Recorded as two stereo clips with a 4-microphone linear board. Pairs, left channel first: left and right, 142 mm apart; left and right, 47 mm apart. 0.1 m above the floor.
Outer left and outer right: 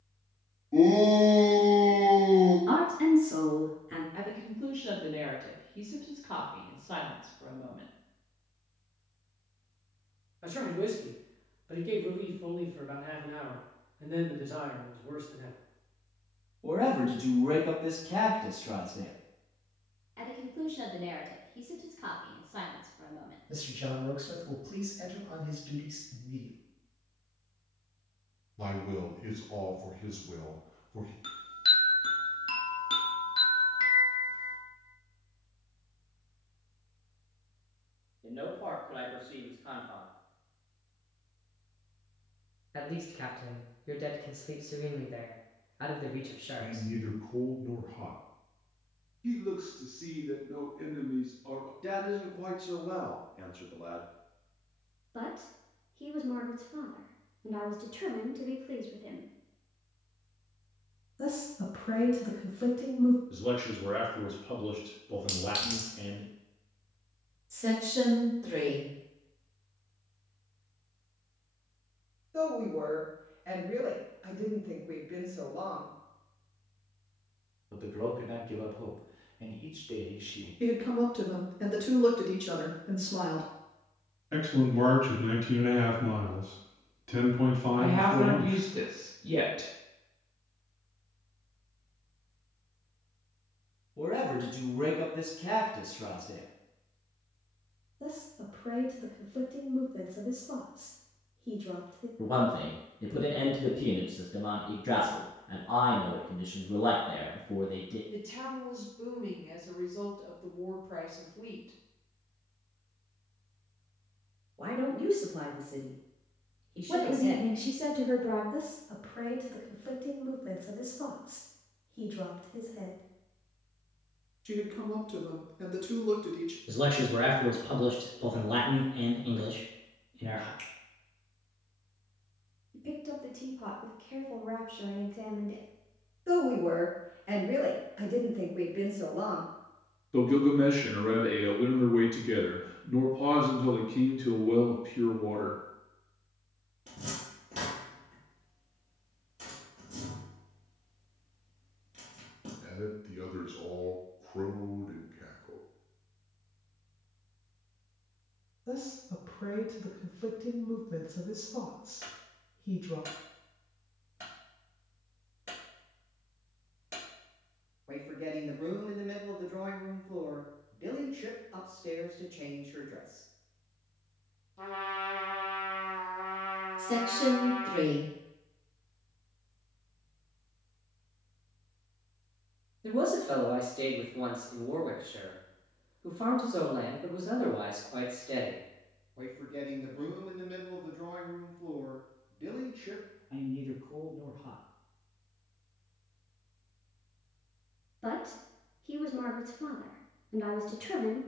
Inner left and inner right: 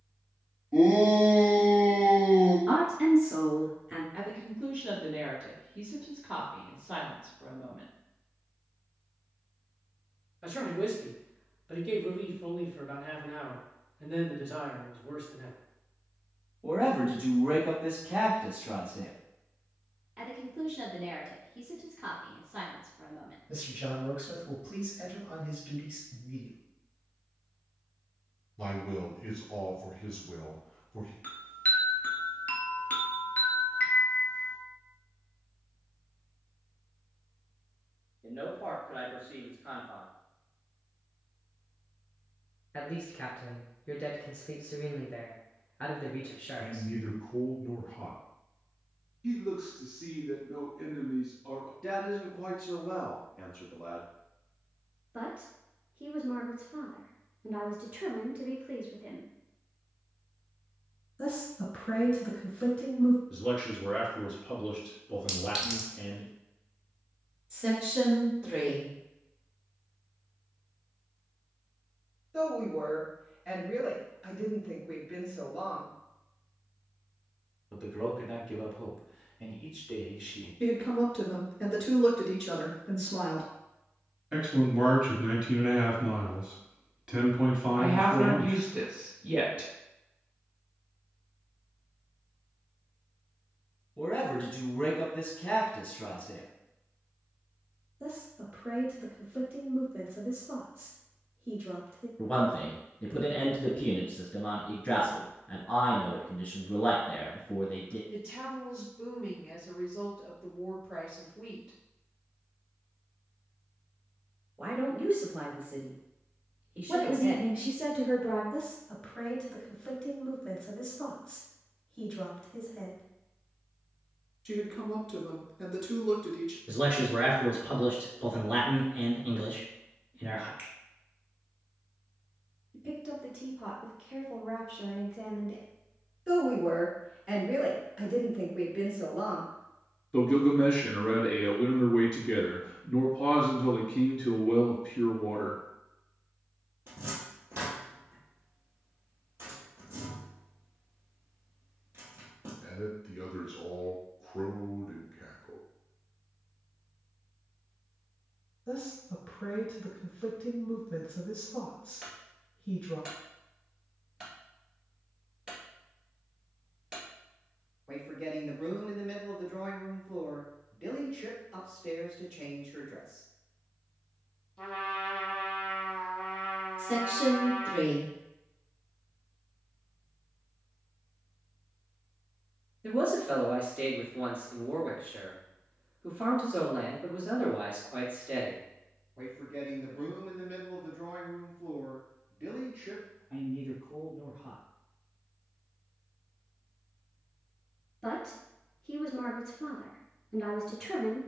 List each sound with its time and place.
0.7 s a shout: 25° right (ahead or behind), 1.3 m
2.7 s a woman speaking: 10° right (ahead or behind), 1.5 m
4.1 s a woman speaking: 25° right (ahead or behind), 1.4 m
10.4 s a man speaking: 15° right (ahead or behind), 1.3 m
16.6 s a man speaking: 30° right (ahead or behind), 1.3 m
20.2 s a woman speaking: 25° right (ahead or behind), 1.4 m
23.5 s a man speaking: 30° right (ahead or behind), 1.8 m
28.6 s a man speaking: 5° left (ahead or behind), 1.6 m
31.2 s a chime: 35° left (ahead or behind), 0.6 m
38.2 s a man speaking: 35° right (ahead or behind), 1.3 m
42.7 s a man speaking: 15° left (ahead or behind), 1.3 m
46.6 s a man speaking: 10° left (ahead or behind), 1.5 m
49.2 s a man speaking: 10° right (ahead or behind), 1.3 m
51.8 s a man speaking: 5° right (ahead or behind), 1.9 m
55.1 s a woman speaking: 30° right (ahead or behind), 1.4 m
61.2 s a woman speaking: 20° left (ahead or behind), 1.5 m
63.3 s a man speaking: centre (ahead or behind), 1.6 m
65.3 s a clink: 5° right (ahead or behind), 0.9 m
67.5 s a woman speaking: 20° right (ahead or behind), 1.4 m
72.3 s a woman speaking: 15° right (ahead or behind), 1.7 m
77.7 s a man speaking: 10° right (ahead or behind), 1.3 m
80.6 s a woman speaking: 5° left (ahead or behind), 1.4 m
84.3 s a man speaking: 25° right (ahead or behind), 1.4 m
87.8 s a woman speaking: 30° right (ahead or behind), 1.5 m
94.0 s a man speaking: 15° left (ahead or behind), 1.2 m
98.0 s a woman speaking: 40° right (ahead or behind), 1.5 m
102.2 s a man speaking: 25° left (ahead or behind), 1.4 m
108.1 s a woman speaking: 20° right (ahead or behind), 1.6 m
114.6 s a woman speaking: 40° right (ahead or behind), 1.4 m
116.9 s a woman speaking: 25° right (ahead or behind), 1.7 m
118.5 s a woman speaking: 15° left (ahead or behind), 1.1 m
124.5 s a woman speaking: centre (ahead or behind), 1.1 m
126.7 s a man speaking: 40° right (ahead or behind), 1.6 m
130.6 s a finger snap: 45° right (ahead or behind), 1.8 m
132.7 s a woman speaking: 20° right (ahead or behind), 1.2 m
136.3 s a woman speaking: 20° right (ahead or behind), 1.4 m
140.1 s a man speaking: 5° left (ahead or behind), 1.5 m
146.9 s a cupboard door: 60° right (ahead or behind), 1.3 m
152.6 s a man speaking: centre (ahead or behind), 1.3 m
158.7 s a woman speaking: 20° left (ahead or behind), 1.2 m
162.0 s a clunk: 20° right (ahead or behind), 1.7 m
167.9 s a man speaking: 20° right (ahead or behind), 1.5 m
174.6 s a trumpet: 10° left (ahead or behind), 0.8 m
176.8 s a woman speaking: 40° right (ahead or behind), 1.9 m
182.8 s a man speaking: 35° right (ahead or behind), 1.4 m
189.2 s a man speaking: 45° right (ahead or behind), 2.0 m
193.3 s a man speaking: 25° right (ahead or behind), 1.5 m
198.0 s a woman speaking: centre (ahead or behind), 1.8 m